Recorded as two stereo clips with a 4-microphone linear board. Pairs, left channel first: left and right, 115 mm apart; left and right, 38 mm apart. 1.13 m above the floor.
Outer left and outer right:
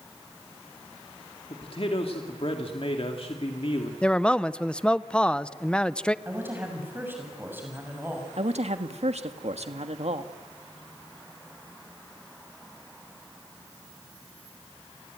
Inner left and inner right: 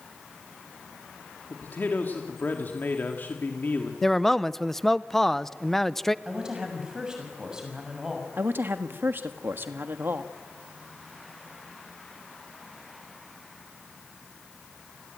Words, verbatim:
The potatoes that the bread is made of should be mealy. There were moments when the smoke paused and mounted straight. I want to have them first, of course, or not at all. I want to have them first, of course, or not at all.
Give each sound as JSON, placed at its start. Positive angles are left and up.
{"t": 1.5, "sound": "a man speaking", "side_deg": 55, "distance_m": 2.0}
{"t": 4.0, "sound": "a man speaking", "side_deg": 10, "distance_m": 0.6}
{"t": 6.2, "sound": "a woman speaking", "side_deg": -15, "distance_m": 7.0}
{"t": 8.4, "sound": "a woman speaking", "side_deg": -65, "distance_m": 1.6}